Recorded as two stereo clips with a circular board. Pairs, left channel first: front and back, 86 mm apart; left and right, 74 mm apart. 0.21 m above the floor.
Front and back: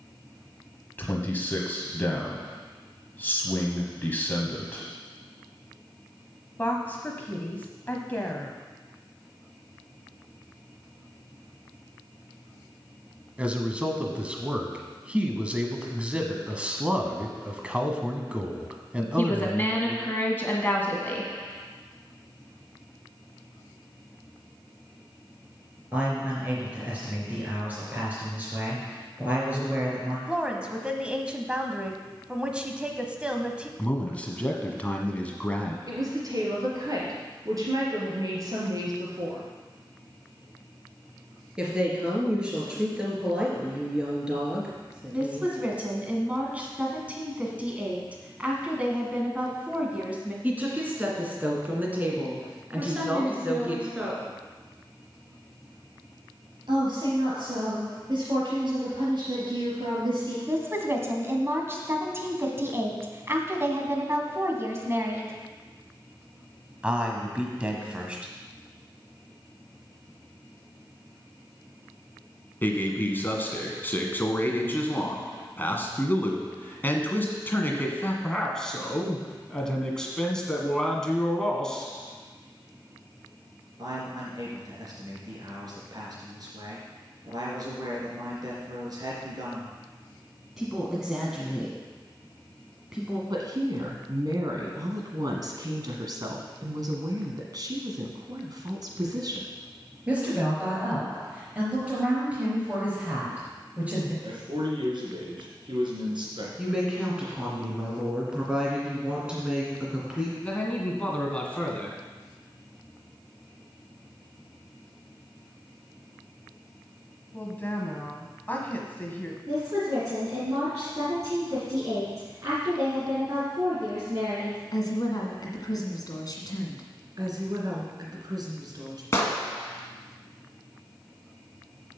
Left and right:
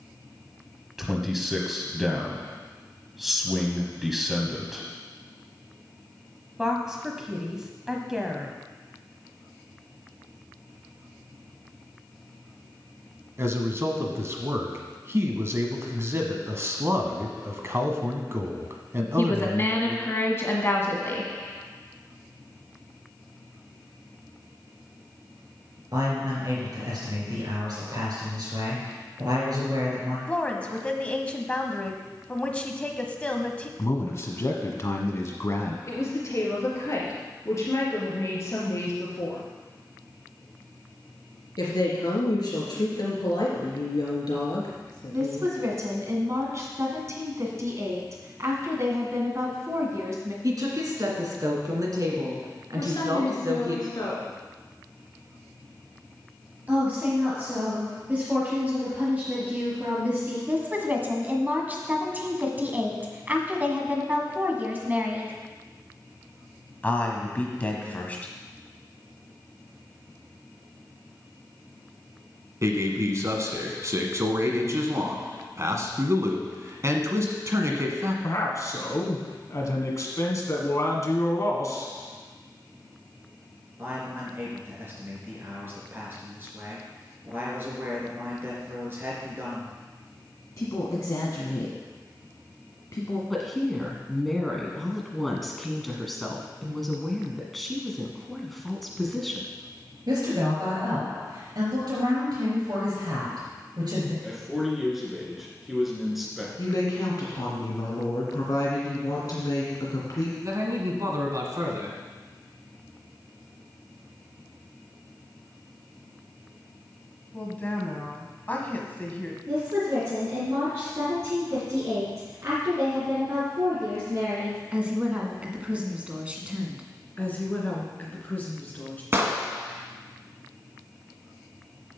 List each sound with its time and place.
1.0 s a man speaking: 10° right, 1.1 m
6.6 s a woman speaking: 20° right, 1.0 m
13.4 s a man speaking: 110° right, 1.3 m
19.2 s a woman speaking: 55° left, 2.0 m
25.9 s a man speaking: 110° right, 4.5 m
30.3 s a woman speaking: 125° left, 1.0 m
33.8 s a man speaking: 65° left, 1.3 m
35.9 s a woman speaking: 135° left, 3.5 m
41.6 s a woman speaking: 100° left, 3 m
45.1 s a woman speaking: 110° right, 2 m
50.4 s a woman speaking: 115° right, 2.5 m
52.8 s a woman speaking: 105° left, 2.5 m
56.7 s a woman speaking: 155° right, 4 m
60.5 s a woman speaking: 140° right, 1.5 m
66.8 s a man speaking: 120° left, 1.5 m
72.6 s a man speaking: 60° right, 1.6 m
78.2 s a man speaking: 80° left, 1.7 m
83.8 s a man speaking: 145° right, 3.5 m
90.6 s a woman speaking: 100° left, 1.4 m
93.3 s a woman speaking: straight behind, 1.4 m
100.1 s a woman speaking: 110° right, 4.5 m
104.2 s a man speaking: 175° right, 3 m
106.6 s a woman speaking: 105° left, 2.5 m
110.4 s a man speaking: 70° right, 2.0 m
117.3 s a woman speaking: 45° left, 1.6 m
119.5 s a woman speaking: 135° right, 3 m
124.7 s a woman speaking: 20° right, 1.6 m
127.2 s a woman speaking: 155° left, 2.5 m
129.1 s an explosion: 45° right, 2 m